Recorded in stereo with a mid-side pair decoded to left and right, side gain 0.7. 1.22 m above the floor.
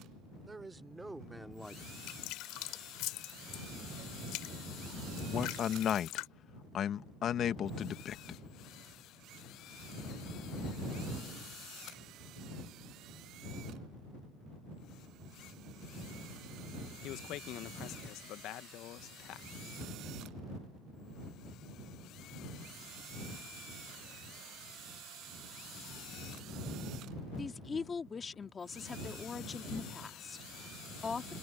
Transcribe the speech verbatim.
There is no man like him. What a night. I'm unable to depict. He was quaking on the precipice of a bad Dolos attack. These evil wish impulses have their origin in the past, often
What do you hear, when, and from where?
0.5 s a man speaking: 20° right; by 2.0 s 10° left
2.1 s dripping: 65° left
5.3 s a man speaking: 40° left
17.0 s a man speaking: 55° left
27.4 s a woman speaking: 25° left